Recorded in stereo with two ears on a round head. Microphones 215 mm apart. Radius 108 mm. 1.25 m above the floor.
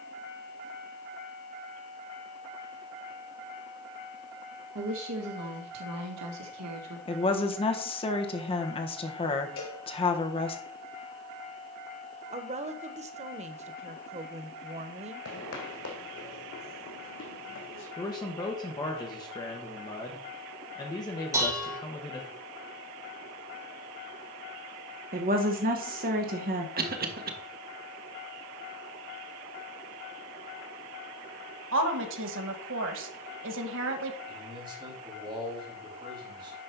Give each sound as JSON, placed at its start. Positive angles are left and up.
{"t": 4.8, "sound": "a woman speaking", "side_deg": -60, "distance_m": 1.7}
{"t": 7.1, "sound": "a woman speaking", "side_deg": 25, "distance_m": 1.3}
{"t": 9.6, "sound": "a cowbell", "side_deg": 60, "distance_m": 3.5}
{"t": 12.3, "sound": "a woman speaking", "side_deg": -30, "distance_m": 0.8}
{"t": 15.2, "sound": "footsteps", "side_deg": 65, "distance_m": 3.0}
{"t": 18.0, "sound": "a man speaking", "side_deg": 20, "distance_m": 1.3}
{"t": 21.3, "sound": "dishes clattering", "side_deg": -15, "distance_m": 2.5}
{"t": 25.1, "sound": "a woman speaking", "side_deg": -40, "distance_m": 1.0}
{"t": 26.8, "sound": "a cough", "side_deg": -40, "distance_m": 1.5}
{"t": 31.7, "sound": "a woman speaking", "side_deg": -55, "distance_m": 1.3}
{"t": 34.3, "sound": "a man speaking", "side_deg": -25, "distance_m": 3.5}